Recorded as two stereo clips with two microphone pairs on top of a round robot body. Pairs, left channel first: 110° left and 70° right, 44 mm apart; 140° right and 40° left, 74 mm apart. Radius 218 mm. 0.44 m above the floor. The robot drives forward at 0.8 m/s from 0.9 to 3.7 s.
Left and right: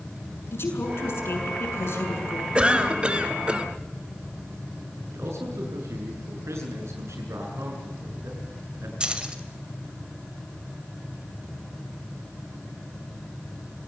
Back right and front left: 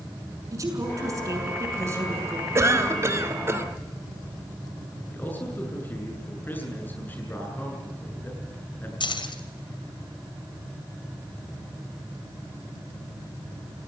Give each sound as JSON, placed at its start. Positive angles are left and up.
{"t": 0.5, "sound": "a woman speaking", "azimuth_deg": 85, "distance_m": 6.5}
{"t": 2.5, "sound": "a cough", "azimuth_deg": -5, "distance_m": 3.5}
{"t": 5.1, "sound": "a man speaking", "azimuth_deg": -75, "distance_m": 7.0}
{"t": 9.0, "sound": "keys jangling", "azimuth_deg": -140, "distance_m": 2.5}